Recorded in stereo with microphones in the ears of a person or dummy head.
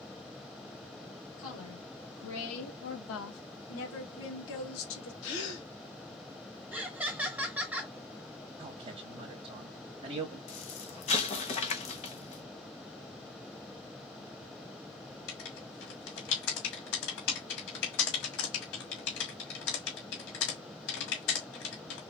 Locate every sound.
1.4 s a woman speaking: 75° left (ahead or behind), 2.5 m; by 3.4 s 65° left (ahead or behind), 0.8 m
3.7 s a woman speaking: 80° left, 2.0 m
5.2 s a gasp: 65° left (ahead or behind), 2.5 m
6.7 s laughter: 10° right (ahead or behind), 1.1 m
8.6 s a man speaking: 25° right (ahead or behind), 1.1 m
10.5 s an explosion: 30° left (ahead or behind), 0.7 m
15.3 s writing: 65° left (ahead or behind), 1.9 m